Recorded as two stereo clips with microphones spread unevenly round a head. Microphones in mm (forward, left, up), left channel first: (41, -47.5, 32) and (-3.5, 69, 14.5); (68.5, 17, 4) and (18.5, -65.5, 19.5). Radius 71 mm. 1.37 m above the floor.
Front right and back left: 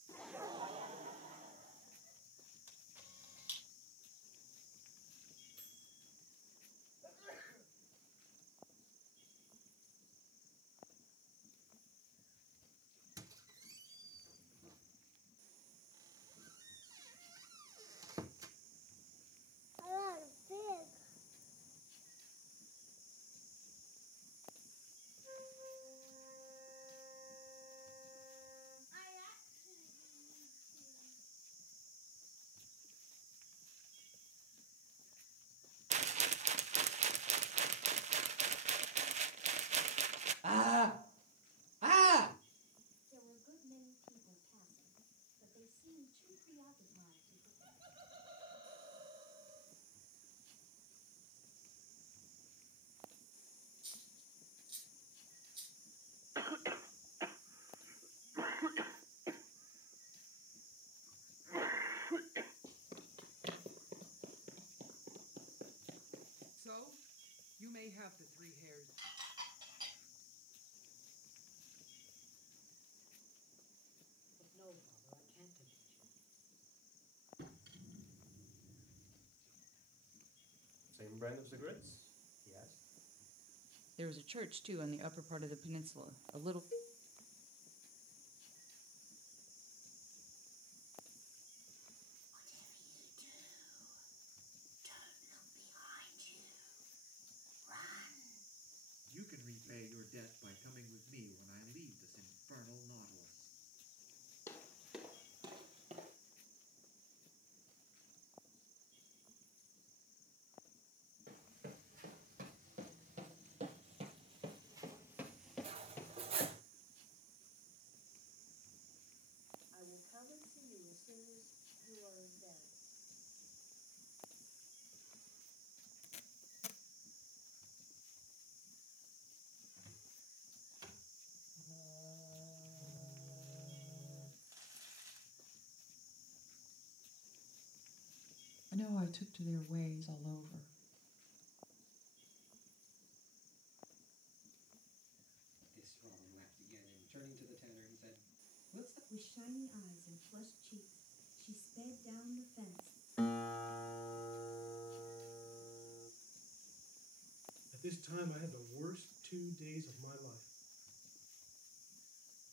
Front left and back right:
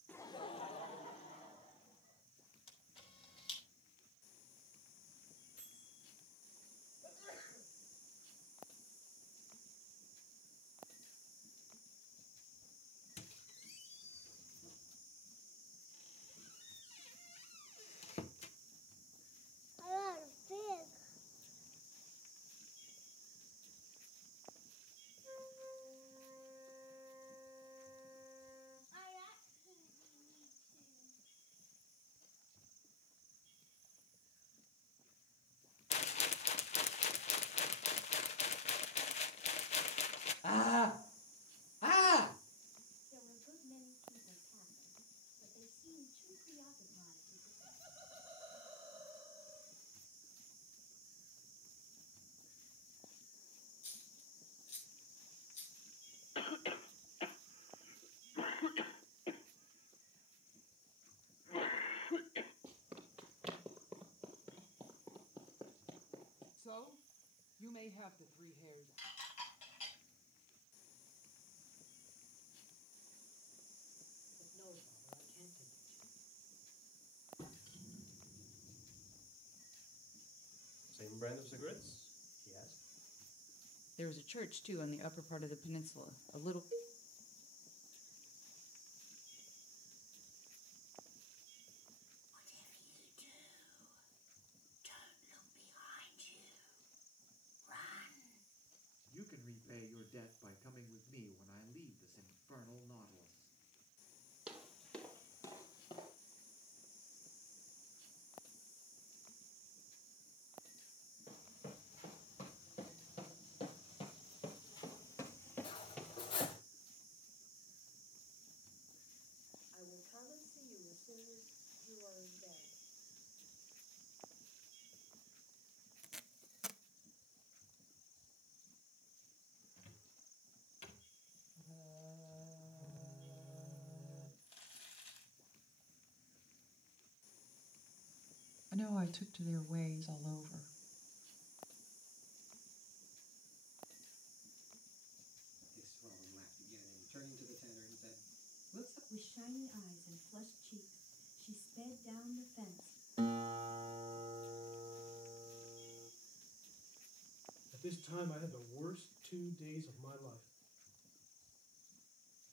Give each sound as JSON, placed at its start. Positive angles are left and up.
{"t": 0.1, "sound": "laughter", "azimuth_deg": -5, "distance_m": 0.5}
{"t": 2.7, "sound": "a camera shutter", "azimuth_deg": 35, "distance_m": 4.0}
{"t": 5.6, "sound": "a microwave", "azimuth_deg": 70, "distance_m": 9.0}
{"t": 7.0, "sound": "a sneeze", "azimuth_deg": 30, "distance_m": 6.0}
{"t": 13.2, "sound": "a squeak", "azimuth_deg": 45, "distance_m": 0.7}
{"t": 19.8, "sound": "a child speaking", "azimuth_deg": 175, "distance_m": 0.5}
{"t": 25.2, "sound": "a flute", "azimuth_deg": -175, "distance_m": 1.4}
{"t": 28.9, "sound": "a child speaking", "azimuth_deg": 100, "distance_m": 3.0}
{"t": 35.9, "sound": "a rattle", "azimuth_deg": 80, "distance_m": 0.7}
{"t": 40.4, "sound": "a scream", "azimuth_deg": 80, "distance_m": 1.9}
{"t": 43.1, "sound": "a woman speaking", "azimuth_deg": 60, "distance_m": 6.5}
{"t": 47.6, "sound": "laughter", "azimuth_deg": 155, "distance_m": 1.5}
{"t": 53.8, "sound": "a dropped coin", "azimuth_deg": 55, "distance_m": 4.0}
{"t": 56.4, "sound": "a cough", "azimuth_deg": 50, "distance_m": 1.2}
{"t": 62.6, "sound": "running footsteps", "azimuth_deg": 175, "distance_m": 1.9}
{"t": 66.6, "sound": "a woman speaking", "azimuth_deg": 115, "distance_m": 1.3}
{"t": 69.0, "sound": "dishes clattering", "azimuth_deg": 55, "distance_m": 4.5}
{"t": 74.4, "sound": "a man speaking", "azimuth_deg": 30, "distance_m": 5.5}
{"t": 77.4, "sound": "a drawer", "azimuth_deg": 125, "distance_m": 4.0}
{"t": 80.9, "sound": "a man speaking", "azimuth_deg": 40, "distance_m": 3.5}
{"t": 84.0, "sound": "a woman speaking", "azimuth_deg": 70, "distance_m": 0.9}
{"t": 86.7, "sound": "a cowbell", "azimuth_deg": -105, "distance_m": 0.9}
{"t": 92.3, "sound": "whispering", "azimuth_deg": 50, "distance_m": 3.0}
{"t": 99.1, "sound": "a man speaking", "azimuth_deg": 130, "distance_m": 3.0}
{"t": 104.5, "sound": "footsteps", "azimuth_deg": -70, "distance_m": 1.4}
{"t": 111.3, "sound": "running footsteps", "azimuth_deg": 95, "distance_m": 3.5}
{"t": 115.6, "sound": "cutlery clinking", "azimuth_deg": 85, "distance_m": 0.6}
{"t": 119.7, "sound": "a woman speaking", "azimuth_deg": 50, "distance_m": 4.0}
{"t": 126.0, "sound": "tape being pulled", "azimuth_deg": -30, "distance_m": 0.5}
{"t": 129.8, "sound": "a cupboard door", "azimuth_deg": 50, "distance_m": 1.6}
{"t": 131.6, "sound": "singing", "azimuth_deg": -10, "distance_m": 2.0}
{"t": 134.4, "sound": "crumpling", "azimuth_deg": 45, "distance_m": 3.5}
{"t": 138.7, "sound": "a woman speaking", "azimuth_deg": -20, "distance_m": 1.7}
{"t": 145.6, "sound": "a man speaking", "azimuth_deg": 75, "distance_m": 8.0}
{"t": 149.1, "sound": "a woman speaking", "azimuth_deg": 65, "distance_m": 7.0}
{"t": 153.2, "sound": "a guitar", "azimuth_deg": -145, "distance_m": 0.9}
{"t": 157.7, "sound": "a man speaking", "azimuth_deg": 110, "distance_m": 4.0}